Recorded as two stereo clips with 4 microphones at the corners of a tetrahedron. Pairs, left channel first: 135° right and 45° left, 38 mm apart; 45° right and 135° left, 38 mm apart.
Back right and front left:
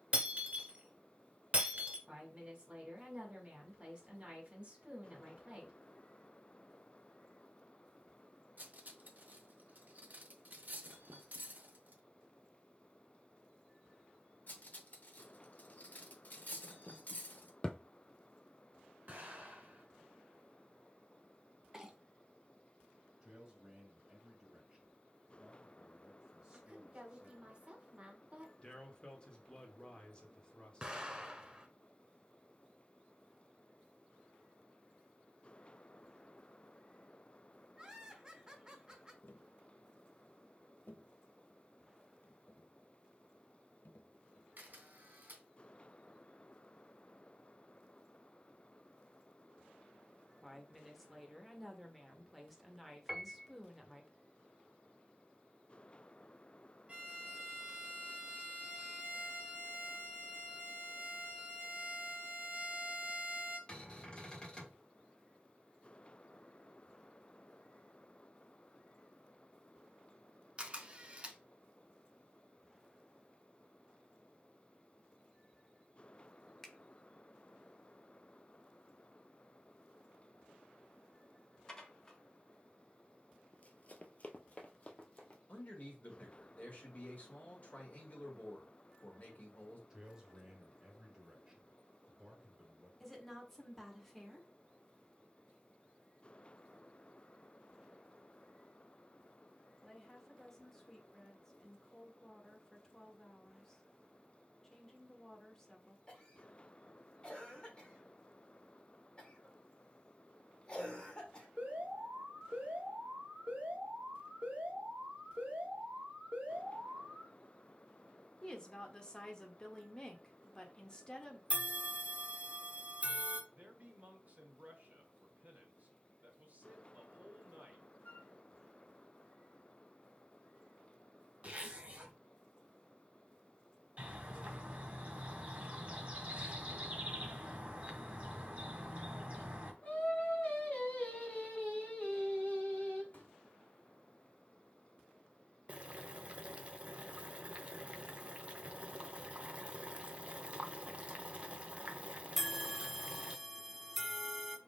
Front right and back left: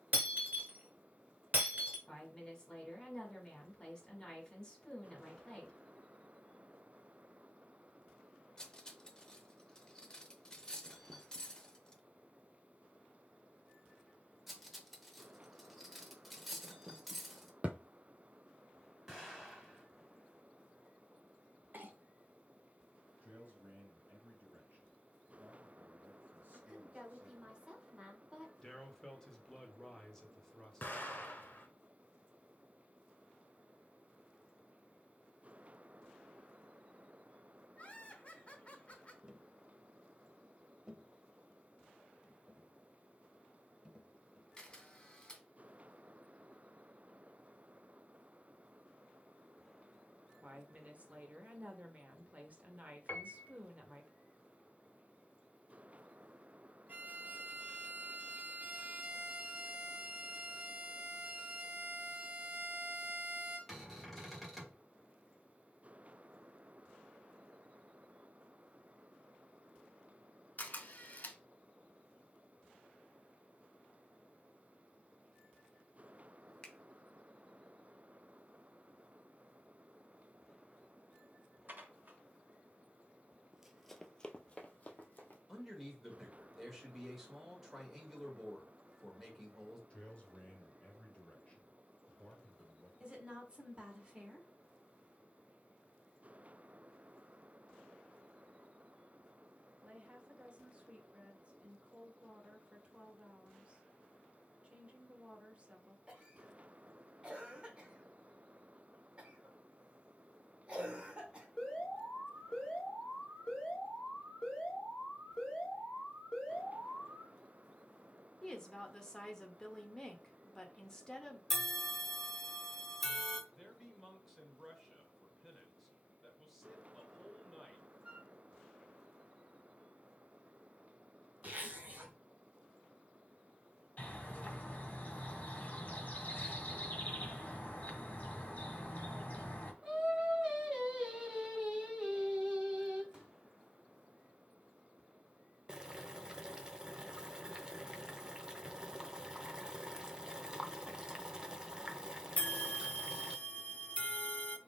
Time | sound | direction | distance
0.1 | breaking glass | 95° left | 1.6 m
2.1 | a woman speaking | 5° left | 1.7 m
8.6 | cutlery clinking | 25° left | 0.7 m
14.5 | cutlery clinking | 135° right | 0.8 m
17.6 | a thud | 170° left | 0.6 m
19.1 | an explosion | 55° left | 1.8 m
21.7 | a clink | 120° left | 0.8 m
23.2 | a man speaking | 120° left | 1.4 m
26.5 | a woman speaking | 90° left | 1.0 m
28.6 | a man speaking | 105° right | 1.0 m
30.8 | an explosion | 20° right | 0.9 m
37.8 | laughter | 15° right | 1.1 m
39.2 | tapping | 155° right | 0.6 m
44.6 | a camera shutter | 25° left | 1.6 m
50.4 | a woman speaking | 135° left | 0.9 m
53.1 | a piano | 35° right | 0.6 m
56.9 | a violin | 95° left | 1.3 m
63.7 | a cupboard door | 130° right | 1.3 m
70.6 | a camera shutter | 10° right | 0.7 m
76.6 | a finger snap | 80° right | 0.6 m
81.7 | dishes clattering | 155° left | 1.0 m
83.5 | running footsteps | 155° right | 0.5 m
85.5 | a man speaking | 140° right | 1.5 m
89.9 | a man speaking | 15° right | 1.3 m
93.0 | a woman speaking | 145° left | 1.3 m
99.8 | a woman speaking | 160° left | 0.9 m
106.1 | a cough | straight behind | 1.5 m
111.6 | an alarm | 30° left | 1.2 m
118.4 | a woman speaking | 100° right | 0.9 m
121.5 | a bell | 40° left | 0.6 m
123.5 | a man speaking | 55° left | 1.1 m
128.0 | a flute | 160° right | 0.9 m
131.4 | a zipper | 95° left | 1.8 m
134.0 | a bird | straight ahead | 1.1 m
139.8 | singing | 155° right | 2.5 m
143.1 | a pop | 155° right | 1.7 m
145.7 | boiling | 80° left | 0.5 m
152.4 | a bell | 40° right | 0.6 m